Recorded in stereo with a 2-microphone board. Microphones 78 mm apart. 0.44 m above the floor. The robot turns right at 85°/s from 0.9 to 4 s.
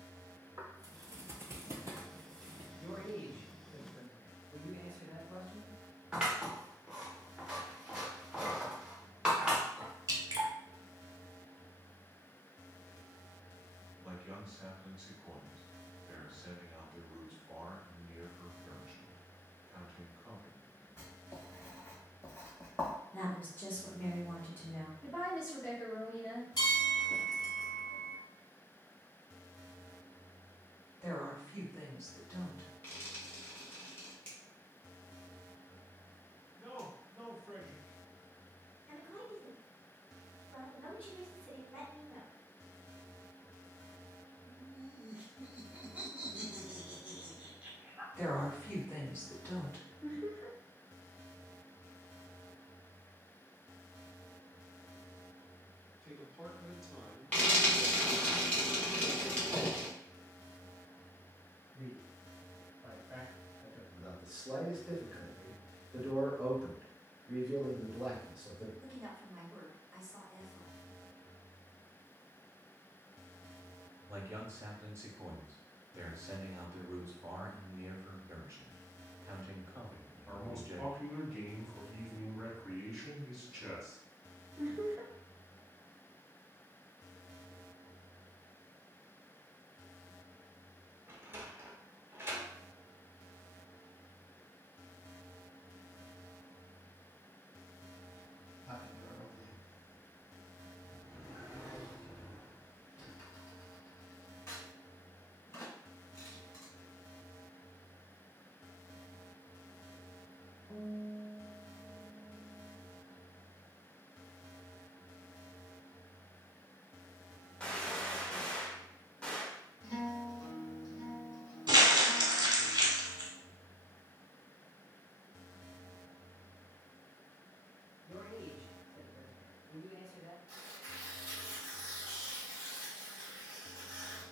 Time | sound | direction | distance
0.6 | footsteps | 60° right (ahead or behind) | 0.9 m
2.8 | a man speaking | 30° left | 1.0 m
6.1 | scissors | 10° right (ahead or behind) | 0.9 m
10.1 | dripping | 55° right (ahead or behind) | 0.6 m
14.0 | a man speaking | 10° right (ahead or behind) | 1.2 m
21.0 | writing | 35° left (ahead or behind) | 0.8 m
23.1 | a woman speaking | 25° left (ahead or behind) | 0.9 m
25.0 | a woman speaking | 45° left (ahead or behind) | 1.6 m
26.6 | a bell | 85° left | 1.6 m
31.0 | a woman speaking | 40° left (ahead or behind) | 1.7 m
32.8 | frying | 35° left (ahead or behind) | 1.1 m
34.2 | a finger snap | 30° left (ahead or behind) | 1.4 m
36.6 | a man speaking | 5° left (ahead or behind) | 0.7 m
38.9 | a woman speaking | 10° left (ahead or behind) | 1.3 m
44.5 | laughter | 20° right (ahead or behind) | 0.7 m
48.2 | a woman speaking | 30° left (ahead or behind) | 1.4 m
50.0 | laughter | 50° left (ahead or behind) | 1.8 m
56.0 | a man speaking | 5° right (ahead or behind) | 0.9 m
57.3 | frying | 20° left (ahead or behind) | 1.0 m
61.7 | a man speaking | 10° right (ahead or behind) | 1.8 m
63.9 | a man speaking | 15° right (ahead or behind) | 1.5 m
68.8 | a woman speaking | 5° right (ahead or behind) | 1.5 m
74.1 | a man speaking | 40° right (ahead or behind) | 0.9 m
80.3 | a man speaking | 5° left (ahead or behind) | 1.5 m
84.6 | laughter | 30° right (ahead or behind) | 0.8 m
91.1 | a sliding door | 35° right (ahead or behind) | 0.7 m
98.0 | a sliding door | 40° left (ahead or behind) | 1.5 m
104.5 | a crack | 45° left (ahead or behind) | 1.8 m
110.7 | a guitar | 55° left (ahead or behind) | 1.5 m
117.6 | a gunshot | 15° left (ahead or behind) | 0.7 m
119.8 | a guitar | 55° left (ahead or behind) | 1.0 m
121.7 | crumpling | 75° right (ahead or behind) | 0.8 m
128.0 | a man speaking | 55° left (ahead or behind) | 2.0 m
130.5 | tearing paper | 35° left (ahead or behind) | 1.3 m